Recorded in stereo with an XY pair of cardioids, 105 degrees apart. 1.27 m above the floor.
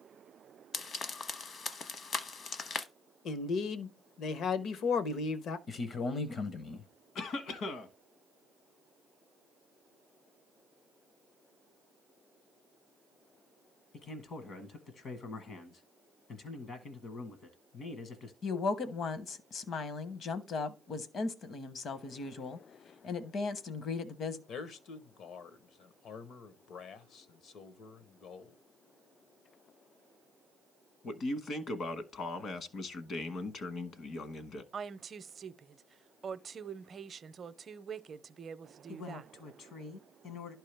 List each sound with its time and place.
0.7 s frying: 50° left, 0.9 m
3.2 s a man speaking: 65° left, 0.8 m
5.7 s a man speaking: 60° left, 0.9 m
7.2 s a cough: 70° left, 1.5 m
13.9 s a man speaking: 60° left, 1.2 m
18.4 s a woman speaking: 55° left, 0.9 m
24.5 s a man speaking: 70° left, 0.9 m
31.0 s a man speaking: 60° left, 1.1 m
34.7 s a woman speaking: 40° right, 0.5 m
38.9 s a woman speaking: 70° left, 1.5 m